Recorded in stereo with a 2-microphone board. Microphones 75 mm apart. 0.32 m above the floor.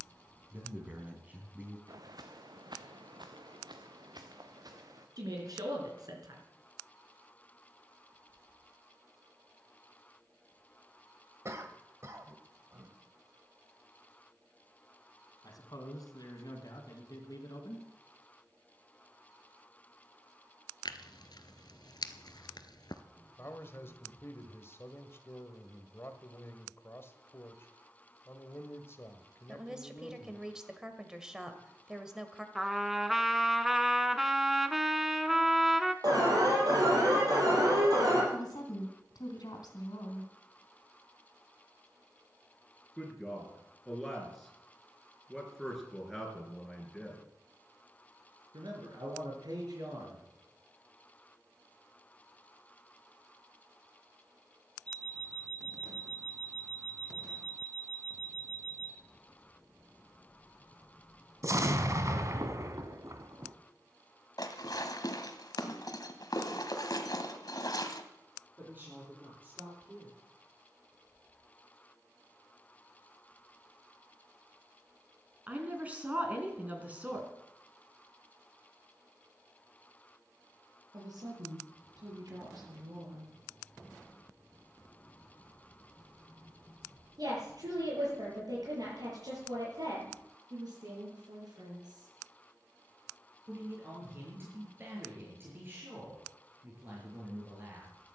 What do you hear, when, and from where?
0.5 s a man speaking: 20° right (ahead or behind), 3 m
1.9 s footsteps: 55° right (ahead or behind), 1.7 m
5.2 s a woman speaking: 60° right (ahead or behind), 4 m
11.4 s a cough: 40° right (ahead or behind), 1.7 m
15.4 s a man speaking: 60° left (ahead or behind), 2 m
20.9 s tearing paper: 75° left (ahead or behind), 0.9 m
23.4 s a man speaking: 35° left (ahead or behind), 1.5 m
29.5 s a woman speaking: 10° right (ahead or behind), 1.6 m
32.5 s a trumpet: 5° right (ahead or behind), 0.7 m
36.0 s an alarm: 60° right (ahead or behind), 6 m
38.3 s a woman speaking: 65° left (ahead or behind), 3 m
43.0 s a man speaking: centre (ahead or behind), 4 m
48.5 s a man speaking: 65° right (ahead or behind), 5 m
54.9 s an alarm clock: 70° right (ahead or behind), 4 m
61.4 s an explosion: 45° right (ahead or behind), 1.2 m
64.4 s dishes clattering: 60° left (ahead or behind), 1.4 m
68.6 s a woman speaking: 25° right (ahead or behind), 9.5 m
75.5 s a woman speaking: 20° right (ahead or behind), 3.5 m
80.9 s a woman speaking: 60° right (ahead or behind), 6.5 m
87.2 s a woman speaking: 60° right (ahead or behind), 9 m
90.5 s a woman speaking: 70° right (ahead or behind), 6 m
93.5 s a man speaking: 30° right (ahead or behind), 6.5 m